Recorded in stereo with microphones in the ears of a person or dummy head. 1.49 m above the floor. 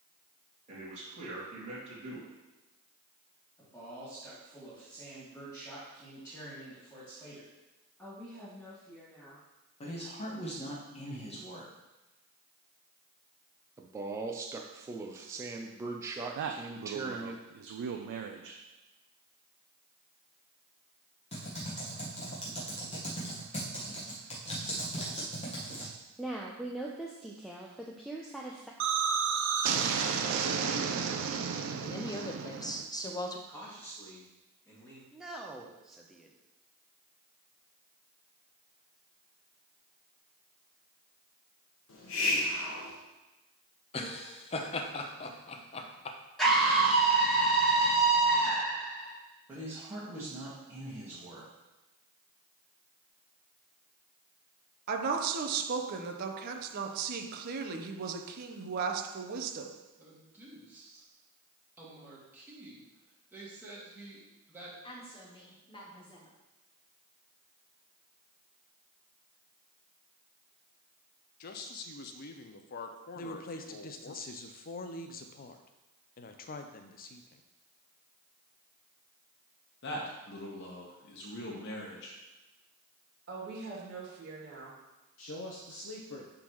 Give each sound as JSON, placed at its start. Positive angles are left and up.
{"t": 0.7, "sound": "a man speaking", "side_deg": -40, "distance_m": 2.5}
{"t": 3.6, "sound": "a man speaking", "side_deg": 5, "distance_m": 2.5}
{"t": 8.0, "sound": "a woman speaking", "side_deg": 0, "distance_m": 3.0}
{"t": 9.8, "sound": "a man speaking", "side_deg": 35, "distance_m": 1.5}
{"t": 13.8, "sound": "a man speaking", "side_deg": -20, "distance_m": 0.6}
{"t": 16.4, "sound": "a man speaking", "side_deg": -65, "distance_m": 0.5}
{"t": 21.3, "sound": "typing on a keyboard", "side_deg": 40, "distance_m": 1.4}
{"t": 26.2, "sound": "a woman speaking", "side_deg": 0, "distance_m": 0.5}
{"t": 28.8, "sound": "an explosion", "side_deg": -75, "distance_m": 0.6}
{"t": 31.8, "sound": "a woman speaking", "side_deg": 20, "distance_m": 0.7}
{"t": 33.5, "sound": "a man speaking", "side_deg": 15, "distance_m": 2.5}
{"t": 35.1, "sound": "a man speaking", "side_deg": -5, "distance_m": 0.8}
{"t": 41.9, "sound": "a hiss", "side_deg": 75, "distance_m": 1.3}
{"t": 43.9, "sound": "laughter", "side_deg": 30, "distance_m": 0.8}
{"t": 46.4, "sound": "a scream", "side_deg": 0, "distance_m": 2.0}
{"t": 49.5, "sound": "a man speaking", "side_deg": -10, "distance_m": 1.4}
{"t": 54.9, "sound": "a woman speaking", "side_deg": -50, "distance_m": 0.9}
{"t": 60.0, "sound": "a woman speaking", "side_deg": -15, "distance_m": 2.5}
{"t": 64.8, "sound": "a woman speaking", "side_deg": 30, "distance_m": 1.7}
{"t": 71.4, "sound": "a man speaking", "side_deg": 55, "distance_m": 0.6}
{"t": 73.2, "sound": "a woman speaking", "side_deg": 50, "distance_m": 0.6}
{"t": 79.8, "sound": "a man speaking", "side_deg": 65, "distance_m": 1.1}
{"t": 83.3, "sound": "a woman speaking", "side_deg": -60, "distance_m": 2.5}
{"t": 85.2, "sound": "a man speaking", "side_deg": 85, "distance_m": 0.8}